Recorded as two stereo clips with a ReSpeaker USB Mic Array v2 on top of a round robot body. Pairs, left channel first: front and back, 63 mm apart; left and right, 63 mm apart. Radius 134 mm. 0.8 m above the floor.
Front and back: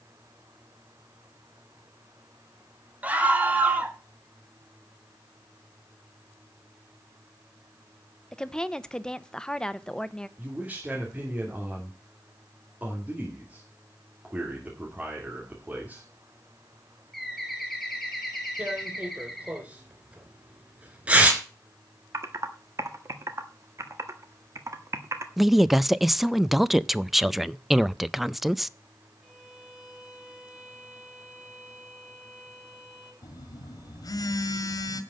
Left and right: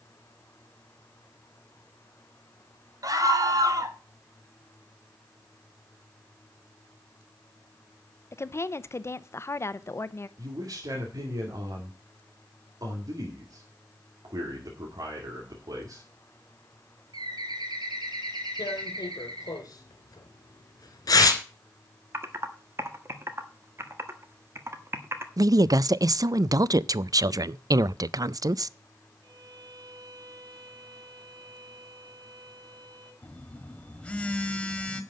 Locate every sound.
3.0 s a scream: 115° right, 2 m
8.3 s a woman speaking: 75° left, 0.9 m
10.4 s a man speaking: 115° right, 2.5 m
17.1 s a bird: 85° right, 5.5 m
18.6 s tearing paper: 115° left, 3.5 m
22.1 s typing on a keyboard: 140° right, 1.6 m
25.4 s a woman speaking: 95° right, 0.5 m
29.2 s a violin: 85° right, 5 m
33.2 s a phone buzzing: 15° left, 1.6 m